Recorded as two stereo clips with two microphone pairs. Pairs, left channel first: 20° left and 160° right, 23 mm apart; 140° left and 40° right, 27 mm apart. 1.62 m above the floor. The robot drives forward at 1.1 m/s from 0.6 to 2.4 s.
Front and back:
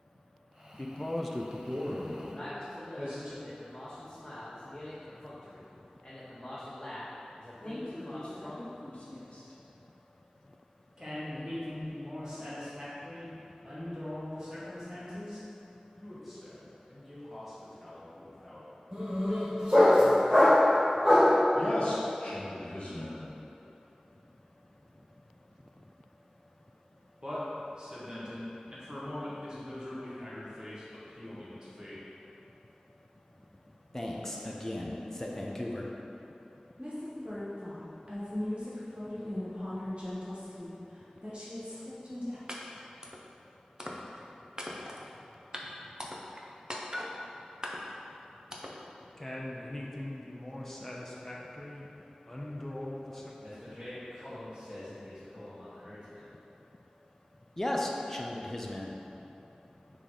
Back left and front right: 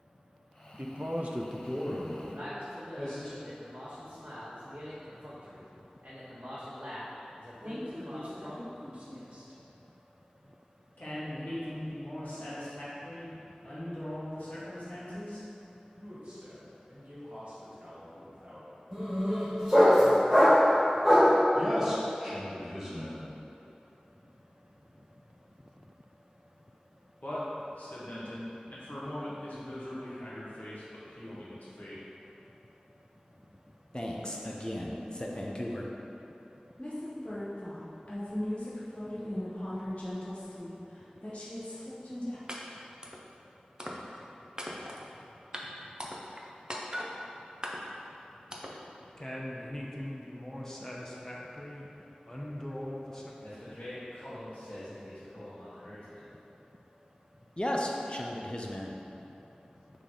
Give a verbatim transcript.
He paused at the door. I was told that the Martian smile is merely perfunctory, and that the Martian laugh is a thing to cross from consciousness. Can anything be more satisfactory under all the circumstances? You accept and give hospitality without. Yes, shouted his men. But, said Denton, and for a moment his miserably haggard face looked peeling its fate. Thanks again, said Vancouver. Missus Bird thought, as the music floated in upon her gentle sleep, that she had slipped into Can anything be more satisfactory under all the circumstances? As the Drake Collins says in his poem on Earth. Yes, shouted his men.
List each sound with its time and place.
0.8 s a man speaking: 35° right, 0.8 m; by 3.3 s 160° right, 1.2 m
2.3 s a man speaking: 30° right, 0.9 m; by 8.6 s 35° right, 0.8 m
7.6 s a woman speaking: straight ahead, 1.4 m
11.0 s a woman speaking: 145° left, 1.9 m
16.0 s a man speaking: 75° right, 1.9 m
18.9 s a dog barking: 120° right, 1.8 m
21.6 s a man speaking: 40° left, 1.4 m
27.2 s a man speaking: 145° left, 1.4 m
33.9 s a man speaking: 90° left, 0.7 m
36.8 s a woman speaking: 170° left, 1.0 m
42.5 s chopping: 100° right, 0.6 m
49.2 s a woman speaking: 85° left, 0.6 m
53.4 s a man speaking: 150° left, 1.9 m
57.6 s a man speaking: 95° left, 0.5 m